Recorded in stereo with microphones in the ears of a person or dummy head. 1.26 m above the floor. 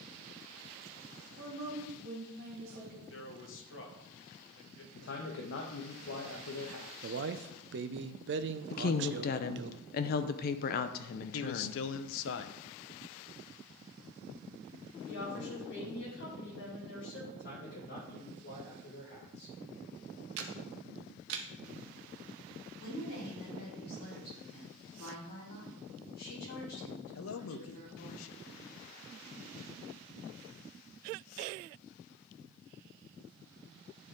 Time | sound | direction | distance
1.4 | a woman speaking | 55° right (ahead or behind) | 1.9 m
3.1 | a man speaking | 65° left (ahead or behind) | 1.2 m
4.9 | a man speaking | 60° left (ahead or behind) | 0.8 m
7.0 | a man speaking | 55° right (ahead or behind) | 0.5 m
8.7 | a woman speaking | 50° left (ahead or behind) | 0.5 m
11.3 | a man speaking | 70° left (ahead or behind) | 0.6 m
15.1 | a woman speaking | 65° left (ahead or behind) | 2.5 m
17.3 | a man speaking | 55° left (ahead or behind) | 4 m
20.4 | a camera shutter | 70° right (ahead or behind) | 0.8 m
22.8 | a woman speaking | 50° left (ahead or behind) | 4 m
27.1 | a man speaking | 70° left (ahead or behind) | 0.5 m